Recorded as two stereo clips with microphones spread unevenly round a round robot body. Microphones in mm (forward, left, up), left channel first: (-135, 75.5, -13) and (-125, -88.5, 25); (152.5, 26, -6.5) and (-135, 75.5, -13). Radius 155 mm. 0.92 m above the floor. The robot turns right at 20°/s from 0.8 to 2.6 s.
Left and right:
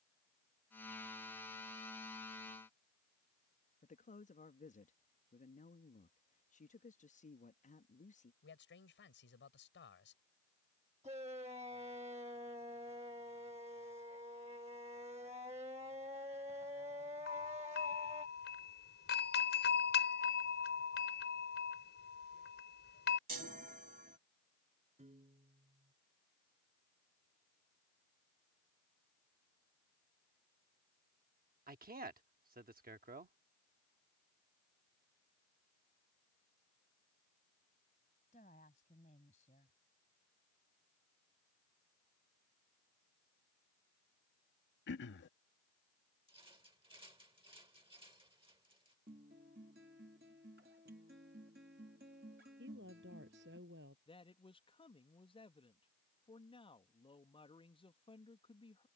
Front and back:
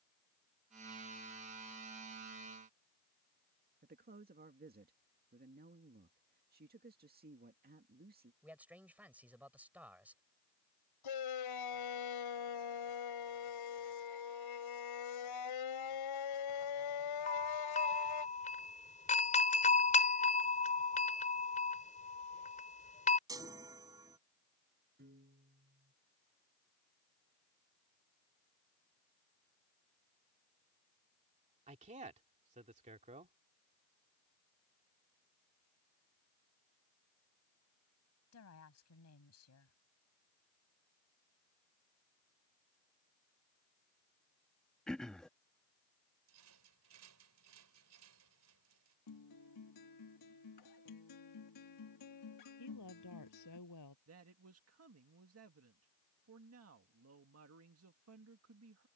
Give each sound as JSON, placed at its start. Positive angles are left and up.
{"t": 3.8, "sound": "a woman speaking", "azimuth_deg": 115}
{"t": 8.4, "sound": "a man speaking", "azimuth_deg": 85}
{"t": 11.0, "sound": "a shout", "azimuth_deg": -15}
{"t": 17.3, "sound": "a doorbell", "azimuth_deg": 55}
{"t": 23.3, "sound": "a chime", "azimuth_deg": -110}
{"t": 25.0, "sound": "a piano", "azimuth_deg": -130}
{"t": 31.7, "sound": "a man speaking", "azimuth_deg": -120}
{"t": 38.3, "sound": "a woman speaking", "azimuth_deg": 25}
{"t": 44.9, "sound": "throat clearing", "azimuth_deg": 80}
{"t": 46.3, "sound": "a rattle", "azimuth_deg": -150}
{"t": 49.1, "sound": "a guitar", "azimuth_deg": -35}
{"t": 52.6, "sound": "a woman speaking", "azimuth_deg": -50}
{"t": 54.1, "sound": "a man speaking", "azimuth_deg": 140}